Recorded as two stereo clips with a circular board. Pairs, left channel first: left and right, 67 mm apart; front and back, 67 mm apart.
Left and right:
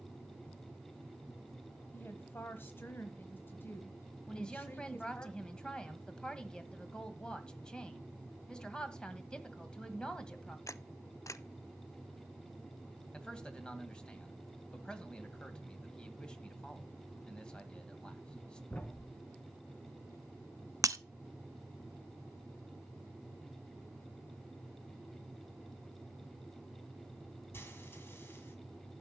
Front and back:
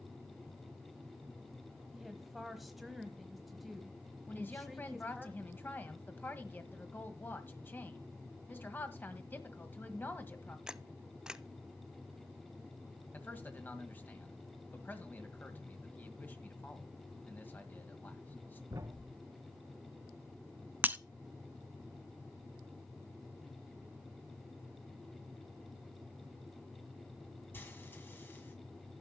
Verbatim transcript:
He had far sterner things to do. When his young friend brought to him in triumph the party gift of a gold watch and chain, Mister Hobbs found it difficult to acknowledge it properly. At first I did not understand, but presently it occurred to me that he wished me to follow him, and this I did at last.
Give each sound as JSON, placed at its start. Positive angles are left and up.
{"t": 1.9, "sound": "a woman speaking", "azimuth_deg": 90, "distance_m": 1.2}
{"t": 4.3, "sound": "a woman speaking", "azimuth_deg": 25, "distance_m": 1.6}
{"t": 10.7, "sound": "a camera shutter", "azimuth_deg": 105, "distance_m": 0.5}
{"t": 13.1, "sound": "a man speaking", "azimuth_deg": 25, "distance_m": 1.7}
{"t": 18.7, "sound": "a thud", "azimuth_deg": 155, "distance_m": 1.1}
{"t": 20.8, "sound": "breaking glass", "azimuth_deg": -120, "distance_m": 0.5}
{"t": 27.5, "sound": "frying", "azimuth_deg": 45, "distance_m": 2.0}